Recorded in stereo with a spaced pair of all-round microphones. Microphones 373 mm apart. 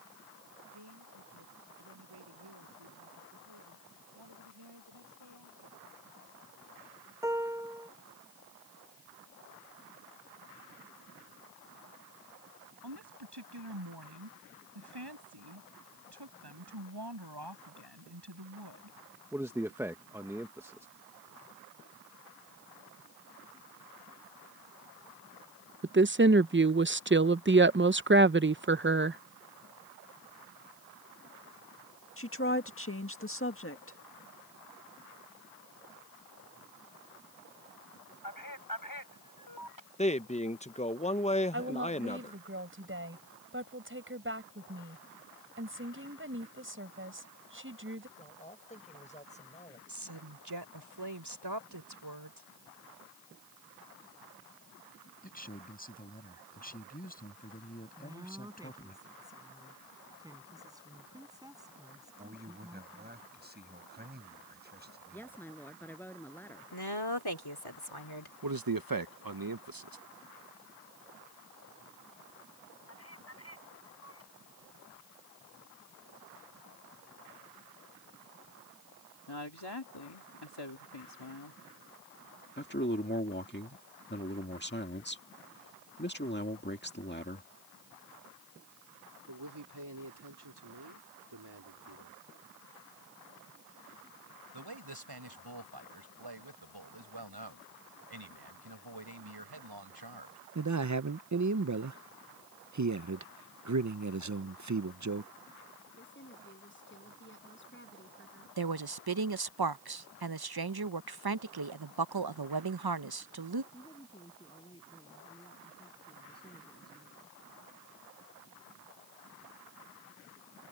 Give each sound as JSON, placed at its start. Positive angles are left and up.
{"t": 0.7, "sound": "a woman speaking", "side_deg": -75}
{"t": 7.2, "sound": "a piano", "side_deg": -10}
{"t": 12.8, "sound": "a woman speaking", "side_deg": -85}
{"t": 19.3, "sound": "a man speaking", "side_deg": -5}
{"t": 25.8, "sound": "a woman speaking", "side_deg": -30}
{"t": 32.2, "sound": "a woman speaking", "side_deg": 30}
{"t": 38.2, "sound": "a man speaking", "side_deg": 60}
{"t": 40.0, "sound": "a man speaking", "side_deg": 15}
{"t": 41.5, "sound": "a woman speaking", "side_deg": -30}
{"t": 48.2, "sound": "a man speaking", "side_deg": 20}
{"t": 49.9, "sound": "a woman speaking", "side_deg": -75}
{"t": 55.2, "sound": "a man speaking", "side_deg": 20}
{"t": 58.0, "sound": "a woman speaking", "side_deg": -10}
{"t": 62.2, "sound": "a man speaking", "side_deg": -25}
{"t": 65.1, "sound": "a woman speaking", "side_deg": 5}
{"t": 66.7, "sound": "a woman speaking", "side_deg": 70}
{"t": 68.4, "sound": "a man speaking", "side_deg": -60}
{"t": 72.9, "sound": "a man speaking", "side_deg": 40}
{"t": 79.3, "sound": "a woman speaking", "side_deg": 85}
{"t": 82.6, "sound": "a man speaking", "side_deg": 25}
{"t": 89.3, "sound": "a man speaking", "side_deg": -80}
{"t": 94.5, "sound": "a man speaking", "side_deg": -75}
{"t": 100.5, "sound": "a man speaking", "side_deg": -45}
{"t": 105.9, "sound": "a woman speaking", "side_deg": 30}
{"t": 108.6, "sound": "a woman speaking", "side_deg": -70}
{"t": 113.7, "sound": "a woman speaking", "side_deg": 15}